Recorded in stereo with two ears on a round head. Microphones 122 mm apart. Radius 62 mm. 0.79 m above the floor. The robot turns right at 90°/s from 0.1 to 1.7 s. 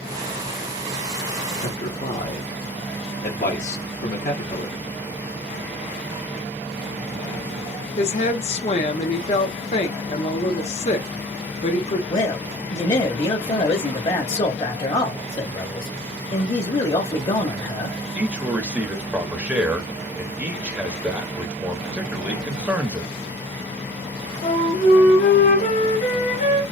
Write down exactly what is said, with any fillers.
Chapter five. Advice from a Caterpillar. His head swam and he felt faint and a little sick, but he could... Well, you know, the old fellow isn't a bad sort after all, said Ruggles, and he's really awfully gone on her. Each will receive its proper share, and each has that which more particularly concerns it.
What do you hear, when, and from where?
1.6 s a man speaking: 55° left (ahead or behind), 1.7 m; by 4.8 s 60° left (ahead or behind), 1.7 m
8.0 s a woman speaking: 50° left (ahead or behind), 1.2 m
12.1 s a man speaking: 40° left (ahead or behind), 1.2 m
18.1 s a man speaking: 10° right (ahead or behind), 1.3 m
24.4 s a flute: 50° left (ahead or behind), 1.5 m